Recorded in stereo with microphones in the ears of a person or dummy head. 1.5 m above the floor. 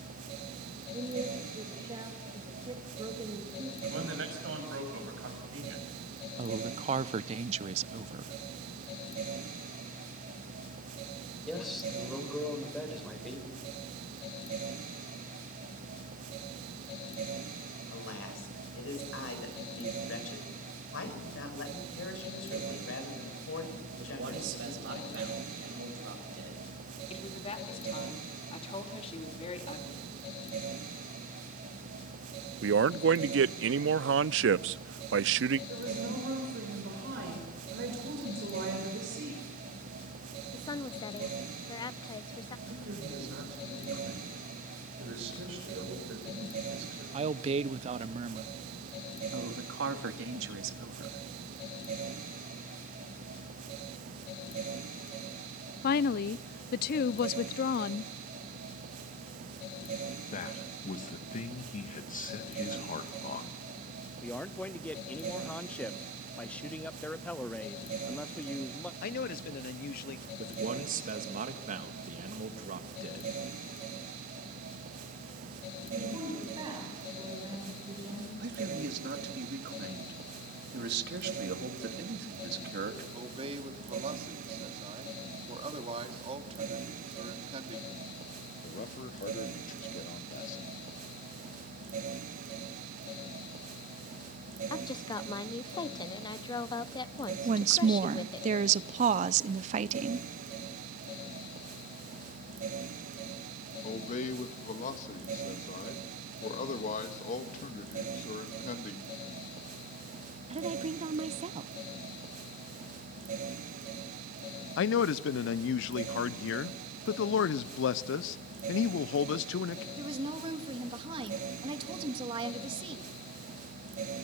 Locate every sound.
0.9 s a woman speaking: 25° right (ahead or behind), 2.5 m
3.8 s a man speaking: 70° right (ahead or behind), 7 m
6.4 s a woman speaking: 40° right (ahead or behind), 0.7 m
11.5 s a man speaking: centre (ahead or behind), 5 m
17.9 s a man speaking: 80° left, 7 m
24.0 s a man speaking: 85° right, 10 m
27.1 s a woman speaking: 35° left (ahead or behind), 3 m
32.6 s a man speaking: 60° right (ahead or behind), 0.5 m
35.7 s a woman speaking: 60° right (ahead or behind), 6.5 m
40.5 s a woman speaking: 25° left (ahead or behind), 0.6 m
42.7 s a man speaking: 70° right (ahead or behind), 7.5 m
47.1 s a man speaking: 40° right (ahead or behind), 0.5 m
49.3 s a woman speaking: 80° right, 2 m
55.8 s a woman speaking: 55° left (ahead or behind), 0.6 m
60.3 s a man speaking: 45° left (ahead or behind), 1.6 m
64.2 s a man speaking: 10° left (ahead or behind), 0.5 m
69.0 s a man speaking: 55° left (ahead or behind), 1.0 m
70.4 s a man speaking: 45° right (ahead or behind), 1.7 m
75.9 s a woman speaking: 25° right (ahead or behind), 9.5 m
78.4 s a man speaking: 70° right (ahead or behind), 3 m
83.1 s a man speaking: 40° right (ahead or behind), 2.5 m
88.6 s a man speaking: 45° left (ahead or behind), 1.3 m
94.7 s a woman speaking: 25° left (ahead or behind), 0.9 m
97.5 s a woman speaking: 50° right (ahead or behind), 0.5 m
103.8 s a man speaking: 45° left (ahead or behind), 1.5 m
110.5 s a woman speaking: 35° right (ahead or behind), 0.6 m
114.8 s a man speaking: 80° left, 0.6 m
120.0 s a woman speaking: 35° right (ahead or behind), 2.5 m